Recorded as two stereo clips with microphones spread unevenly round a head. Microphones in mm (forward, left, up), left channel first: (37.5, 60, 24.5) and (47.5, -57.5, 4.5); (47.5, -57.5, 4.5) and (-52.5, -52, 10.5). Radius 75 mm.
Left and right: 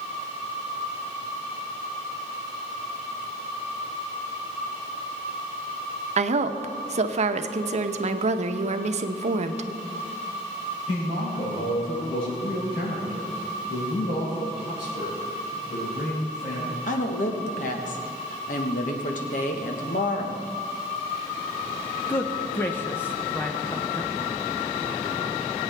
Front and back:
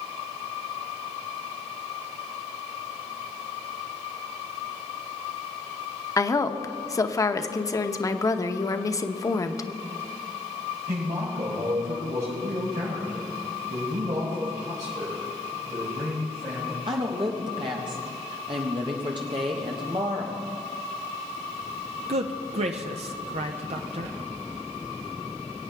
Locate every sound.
6.2 s a woman speaking: 60° right, 0.9 m
10.9 s a man speaking: 135° left, 6 m
16.9 s a woman speaking: 120° left, 1.4 m
22.1 s a man speaking: 175° left, 0.7 m